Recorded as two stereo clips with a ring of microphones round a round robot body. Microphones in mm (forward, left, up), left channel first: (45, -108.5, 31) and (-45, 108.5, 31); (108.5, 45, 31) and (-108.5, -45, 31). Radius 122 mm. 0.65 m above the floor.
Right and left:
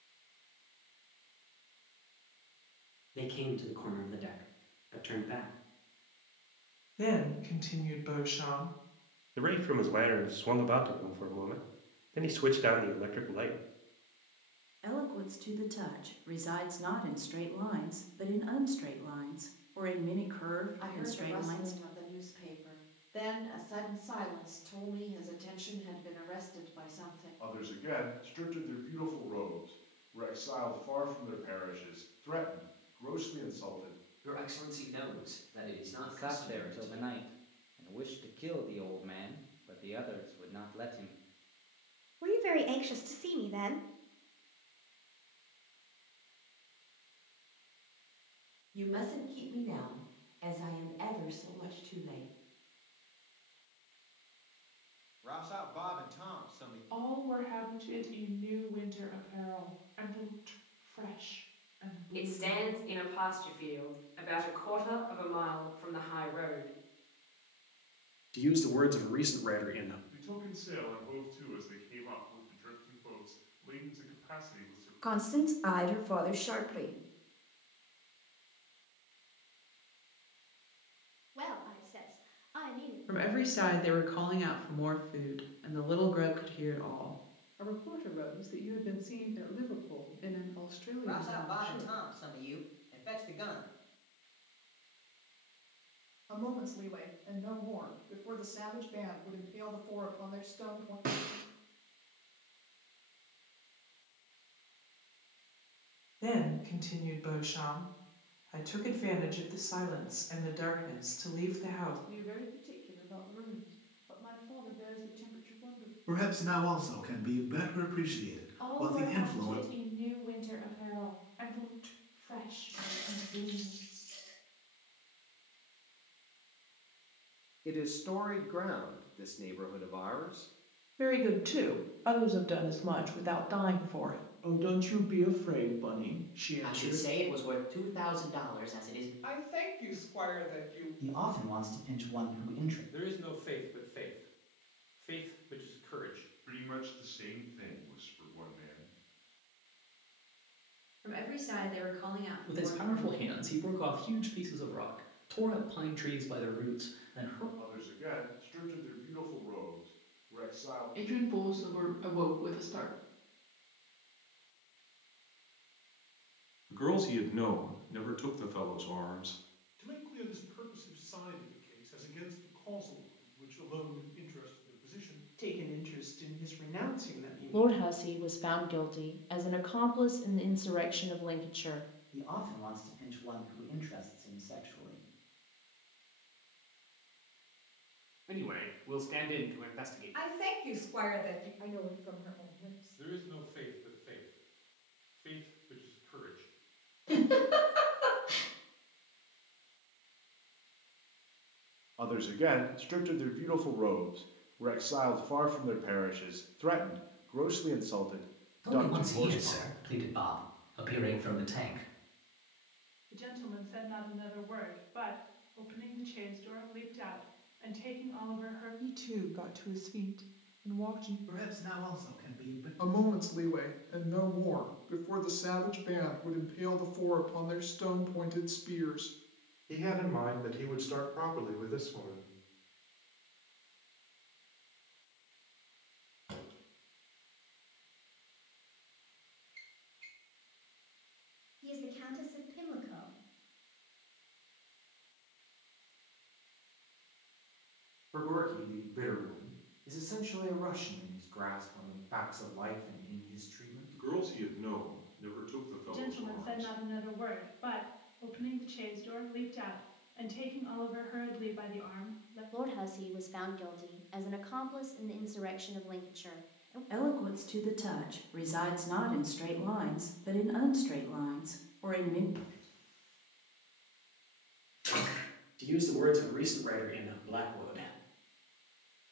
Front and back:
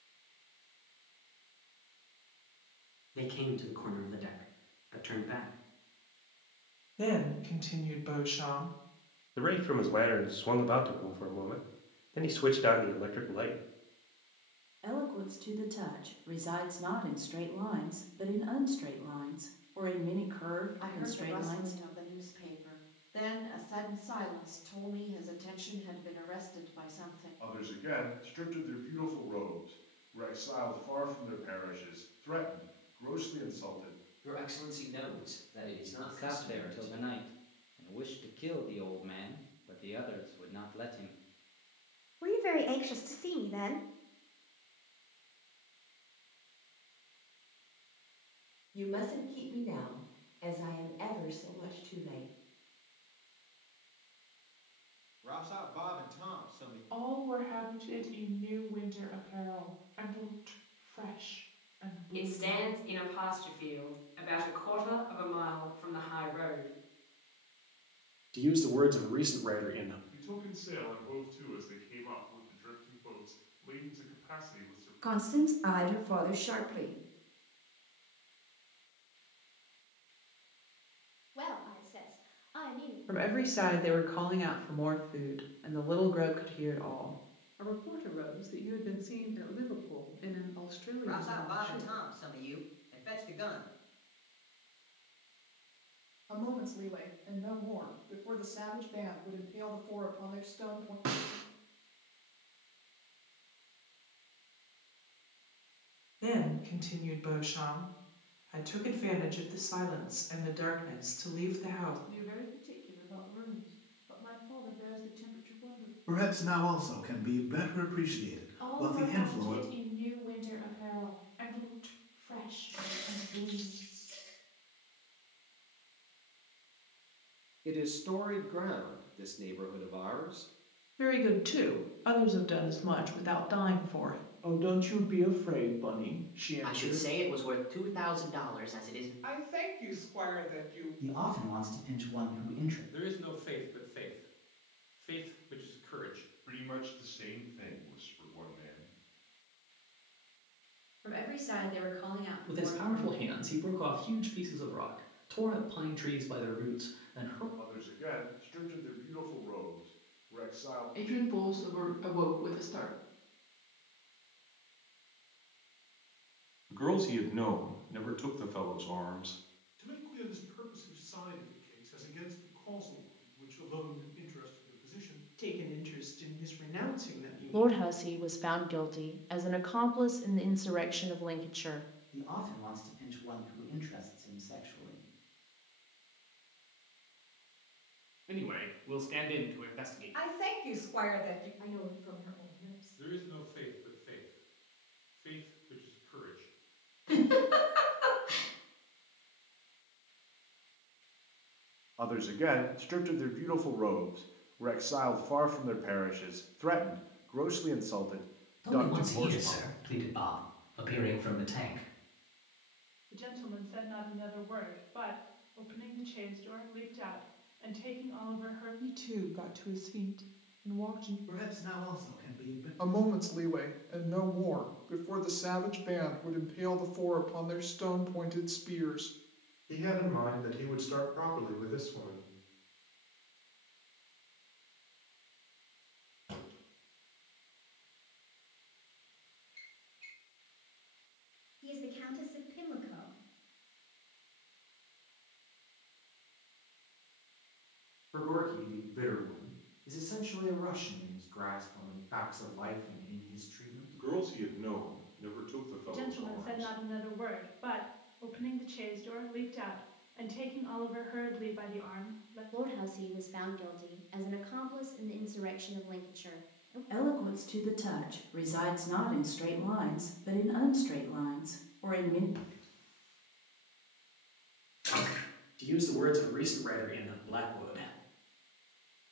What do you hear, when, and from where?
3.1 s a man speaking: 10° right, 1.6 m
7.0 s a woman speaking: 35° right, 1.1 m
9.4 s a man speaking: 80° left, 0.7 m
14.8 s a woman speaking: 135° left, 0.9 m
20.8 s a woman speaking: 25° left, 1.3 m
27.4 s a man speaking: 5° right, 1.6 m
34.2 s a man speaking: 70° left, 1.4 m
36.0 s a man speaking: 40° left, 0.6 m
42.2 s a woman speaking: 90° left, 0.5 m
48.7 s a woman speaking: 75° left, 1.9 m
55.2 s a man speaking: 160° right, 1.2 m
56.9 s a woman speaking: 135° left, 1.2 m
62.1 s a woman speaking: 10° left, 2 m
68.3 s a man speaking: 90° right, 0.7 m
70.1 s a man speaking: 70° left, 2.0 m
75.0 s a woman speaking: 155° right, 0.9 m
81.3 s a woman speaking: 75° left, 1.0 m
83.1 s a woman speaking: 55° right, 0.8 m
87.6 s a woman speaking: 15° right, 0.9 m
91.0 s a man speaking: straight ahead, 1.5 m
96.3 s a woman speaking: 150° left, 1.4 m
101.0 s a snare drum: 170° left, 0.5 m
106.2 s a woman speaking: 5° left, 1.7 m
112.1 s a woman speaking: 15° left, 0.9 m
116.1 s a man speaking: 95° left, 1.4 m
118.6 s a woman speaking: 5° left, 1.8 m
122.7 s a crack: 125° left, 1.6 m
127.7 s a man speaking: 135° right, 0.5 m
131.0 s a woman speaking: 35° left, 0.8 m
134.4 s a woman speaking: 120° left, 1.2 m
136.6 s a man speaking: 55° right, 1.2 m
139.2 s a woman speaking: 120° right, 1.2 m
141.0 s a man speaking: 165° left, 1.2 m
142.9 s a man speaking: 10° left, 1.2 m
146.5 s a man speaking: 85° left, 2.0 m
151.0 s a woman speaking: 60° left, 2 m
152.5 s a man speaking: 150° left, 1.2 m
157.6 s a man speaking: 65° left, 1.3 m
160.9 s a woman speaking: 60° left, 0.9 m
166.7 s a man speaking: 60° right, 1.0 m
169.8 s a man speaking: 15° left, 1.8 m
175.4 s a woman speaking: 10° left, 1.5 m
177.5 s a woman speaking: 65° right, 0.5 m
182.1 s a man speaking: 10° left, 1.7 m
188.3 s a man speaking: 175° left, 0.9 m
190.1 s a woman speaking: 65° left, 2 m
191.6 s a woman speaking: 30° left, 2 m
193.0 s a man speaking: 30° left, 1.8 m
197.1 s a giggle: 5° left, 2 m
202.0 s a man speaking: 140° left, 0.5 m
208.6 s a man speaking: 80° left, 2.0 m
213.1 s a woman speaking: 140° left, 1.2 m
218.8 s a woman speaking: 160° left, 0.5 m
221.3 s a man speaking: 70° left, 1.8 m
222.8 s a woman speaking: 70° right, 0.9 m
229.7 s a man speaking: 30° left, 2 m
236.3 s a drawer: 140° left, 1.7 m
241.6 s a woman speaking: 70° left, 1.9 m
248.1 s a man speaking: 55° left, 1.3 m
253.9 s a man speaking: 150° left, 1.4 m
255.9 s a woman speaking: 80° right, 1.2 m
262.5 s a woman speaking: 160° right, 0.8 m
266.9 s a woman speaking: 30° left, 1.1 m
272.4 s a splash: 15° right, 1.4 m
275.6 s a man speaking: 55° left, 2 m